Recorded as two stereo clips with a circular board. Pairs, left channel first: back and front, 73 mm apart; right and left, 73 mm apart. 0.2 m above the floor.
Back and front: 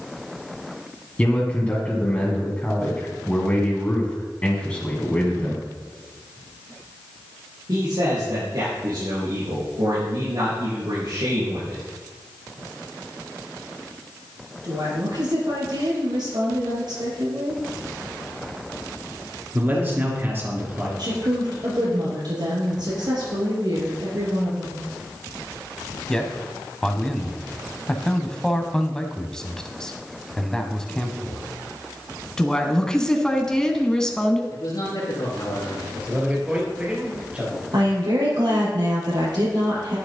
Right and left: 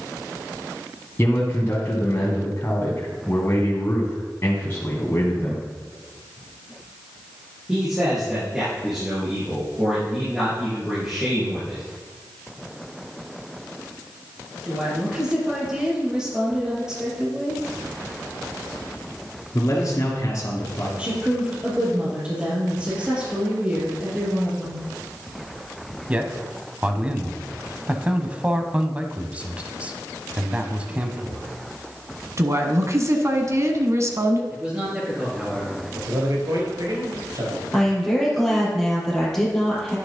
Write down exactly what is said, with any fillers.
Gimli conducted the men to the cottage, where Lady Ruth anxiously awaited them. He says that death is no evil, for it need not even bring shame with it. Do I look as if I did? He responded unexpectedly. Let us now pass on to Flight. She proved a good mother to them and successfully reared every one of them. Yet, oddly enough, I found a far unlikelier substance, and that was camphor. Do I look as if I did? He responded. It was not difficult, however. Another good point for you? I am very glad now that I did not have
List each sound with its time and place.
1.2 s a man speaking: 120° right, 1.9 m
7.7 s a man speaking: 15° left, 4.5 m
14.6 s a woman speaking: 10° left, 5.5 m
19.5 s a man speaking: 55° right, 3 m
21.0 s a woman speaking: 15° left, 4 m
26.1 s a man speaking: 110° left, 1.0 m
32.4 s a woman speaking: 100° left, 1.3 m
34.5 s a man speaking: 165° left, 3.5 m
36.0 s a man speaking: 70° left, 4 m
37.7 s a woman speaking: 5° right, 4.5 m